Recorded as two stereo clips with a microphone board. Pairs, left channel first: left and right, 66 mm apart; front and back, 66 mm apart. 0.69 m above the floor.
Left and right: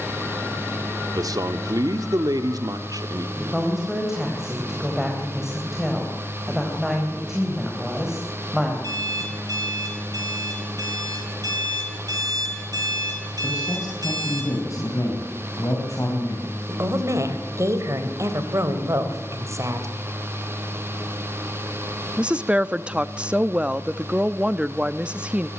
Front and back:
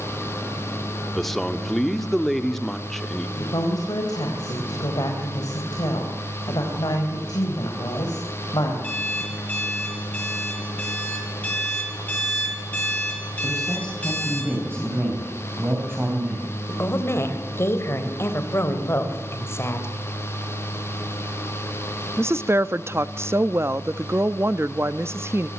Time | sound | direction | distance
1.1 | a man speaking | 85° right | 1.4 m
3.4 | a woman speaking | 5° right | 4 m
8.8 | an alarm clock | 70° right | 10 m
13.4 | a man speaking | 125° left | 4.5 m
16.7 | a woman speaking | 50° right | 3.5 m
22.2 | a woman speaking | 155° right | 0.6 m